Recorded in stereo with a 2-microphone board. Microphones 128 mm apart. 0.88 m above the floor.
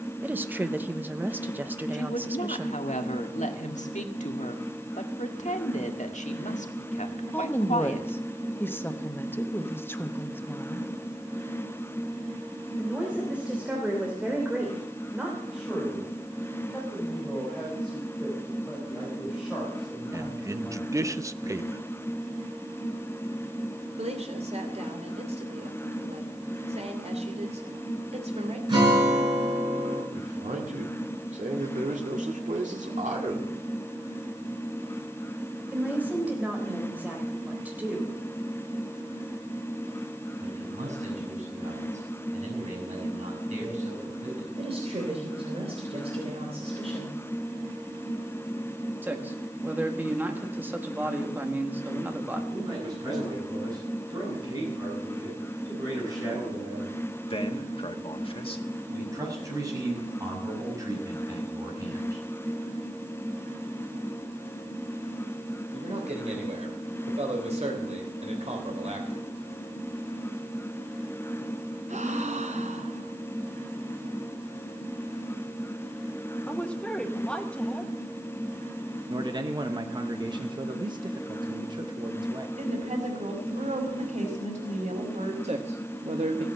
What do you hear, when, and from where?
0.2 s a woman speaking: 15° right (ahead or behind), 0.9 m
1.9 s a woman speaking: 70° left (ahead or behind), 1.8 m
7.3 s a woman speaking: 15° left (ahead or behind), 1.0 m
12.8 s a woman speaking: 10° right (ahead or behind), 3 m
15.5 s a man speaking: 5° right (ahead or behind), 5 m
20.1 s a man speaking: 25° right (ahead or behind), 0.6 m
24.0 s a woman speaking: 55° right (ahead or behind), 3 m
28.7 s a guitar: 35° right (ahead or behind), 9.5 m
30.1 s a man speaking: 70° right (ahead or behind), 2.0 m
35.7 s a woman speaking: 15° right (ahead or behind), 3.5 m
40.4 s a man speaking: 65° right (ahead or behind), 6.5 m
44.6 s a woman speaking: 50° right (ahead or behind), 3.5 m
49.0 s a man speaking: 15° right (ahead or behind), 1.8 m
52.5 s a man speaking: 30° right (ahead or behind), 9.5 m
57.2 s a man speaking: 45° left (ahead or behind), 1.2 m
58.9 s a man speaking: 25° right (ahead or behind), 6.5 m
65.7 s a man speaking: 60° right (ahead or behind), 3.5 m
71.9 s a gasp: 70° right (ahead or behind), 2.0 m
76.5 s a woman speaking: 5° left (ahead or behind), 1.0 m
79.1 s a man speaking: 35° right (ahead or behind), 1.1 m
82.6 s a woman speaking: 70° right (ahead or behind), 5 m
85.4 s a man speaking: 55° right (ahead or behind), 1.3 m